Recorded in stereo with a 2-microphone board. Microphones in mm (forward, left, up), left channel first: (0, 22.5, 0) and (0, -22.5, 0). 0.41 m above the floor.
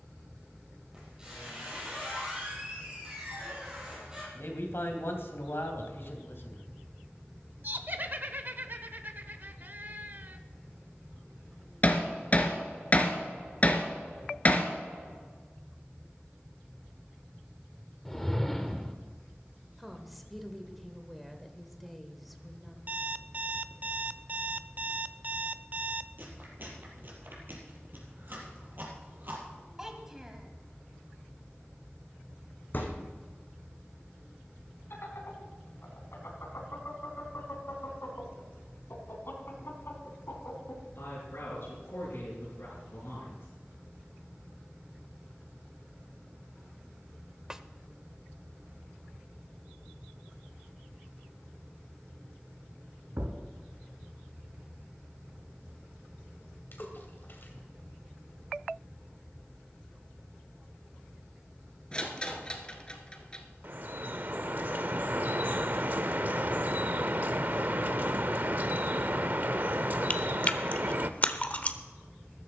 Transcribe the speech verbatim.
May we find once in a while a patient listener. Tom speedily became aware that his days were numbered. Corrugated with graphical lines.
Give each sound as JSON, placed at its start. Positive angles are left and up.
{"t": 0.9, "sound": "a squeak", "side_deg": -15, "distance_m": 7.0}
{"t": 4.3, "sound": "a man speaking", "side_deg": 65, "distance_m": 2.5}
{"t": 7.6, "sound": "laughter", "side_deg": -45, "distance_m": 1.2}
{"t": 11.8, "sound": "hammering", "side_deg": 35, "distance_m": 1.6}
{"t": 18.1, "sound": "a whoosh", "side_deg": 5, "distance_m": 1.1}
{"t": 19.8, "sound": "a woman speaking", "side_deg": 0, "distance_m": 1.6}
{"t": 22.9, "sound": "an alarm clock", "side_deg": -40, "distance_m": 0.5}
{"t": 26.2, "sound": "chewing", "side_deg": -50, "distance_m": 3.5}
{"t": 29.8, "sound": "a child speaking", "side_deg": -10, "distance_m": 1.4}
{"t": 32.7, "sound": "a thud", "side_deg": 45, "distance_m": 2.5}
{"t": 34.9, "sound": "laughter", "side_deg": 70, "distance_m": 3.0}
{"t": 41.0, "sound": "a woman speaking", "side_deg": 60, "distance_m": 6.5}
{"t": 47.5, "sound": "a snare drum", "side_deg": -10, "distance_m": 0.6}
{"t": 53.2, "sound": "a thud", "side_deg": -60, "distance_m": 1.9}
{"t": 56.7, "sound": "a splash", "side_deg": 55, "distance_m": 2.5}
{"t": 61.9, "sound": "a rattle", "side_deg": 20, "distance_m": 1.6}
{"t": 63.6, "sound": "dripping", "side_deg": -40, "distance_m": 0.6}
{"t": 70.1, "sound": "chewing", "side_deg": 35, "distance_m": 0.9}